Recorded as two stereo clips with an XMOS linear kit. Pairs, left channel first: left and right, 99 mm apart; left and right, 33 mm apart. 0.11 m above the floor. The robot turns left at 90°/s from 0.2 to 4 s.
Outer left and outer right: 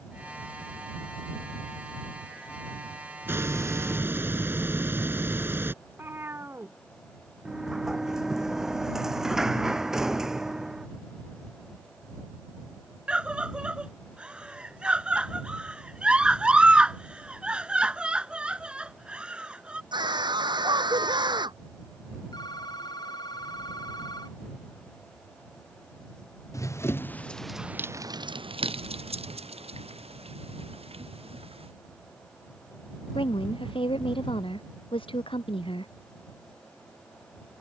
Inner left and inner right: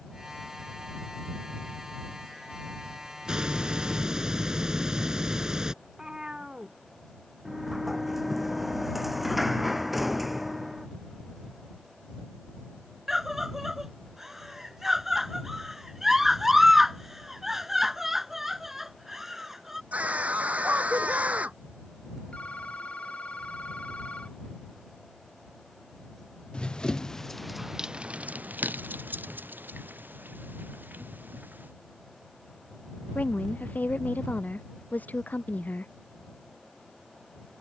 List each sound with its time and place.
3.2 s a hiss: 20° right (ahead or behind)
5.8 s a cat meowing: 25° right (ahead or behind)
7.5 s a sliding door: 5° right (ahead or behind)
13.1 s a scream: 10° right (ahead or behind)
19.9 s a scream: 45° right (ahead or behind)
22.3 s a phone ringing: 45° left (ahead or behind)
26.5 s running footsteps: 30° left (ahead or behind); by 31.7 s 75° right (ahead or behind)
33.1 s a woman speaking: 60° left (ahead or behind)